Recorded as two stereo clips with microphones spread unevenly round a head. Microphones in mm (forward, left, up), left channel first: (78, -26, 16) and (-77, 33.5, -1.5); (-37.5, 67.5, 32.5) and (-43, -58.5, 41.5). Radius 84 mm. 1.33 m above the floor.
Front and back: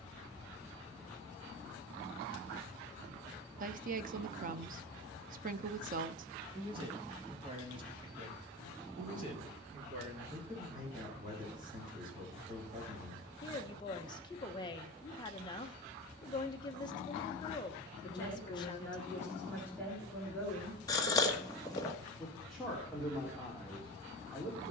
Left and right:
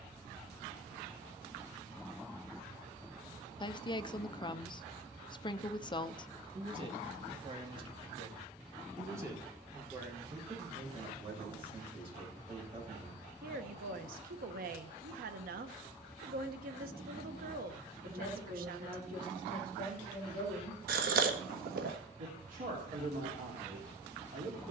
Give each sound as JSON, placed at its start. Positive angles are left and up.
{"t": 3.6, "sound": "a woman speaking", "azimuth_deg": 135, "distance_m": 0.7}
{"t": 6.5, "sound": "a man speaking", "azimuth_deg": -140, "distance_m": 2.5}
{"t": 9.0, "sound": "a man speaking", "azimuth_deg": -160, "distance_m": 5.0}
{"t": 10.3, "sound": "a man speaking", "azimuth_deg": -135, "distance_m": 6.0}
{"t": 13.4, "sound": "a woman speaking", "azimuth_deg": -90, "distance_m": 1.1}
{"t": 18.0, "sound": "a woman speaking", "azimuth_deg": -100, "distance_m": 3.5}
{"t": 20.9, "sound": "a gasp", "azimuth_deg": -90, "distance_m": 1.5}
{"t": 22.2, "sound": "a man speaking", "azimuth_deg": -110, "distance_m": 3.0}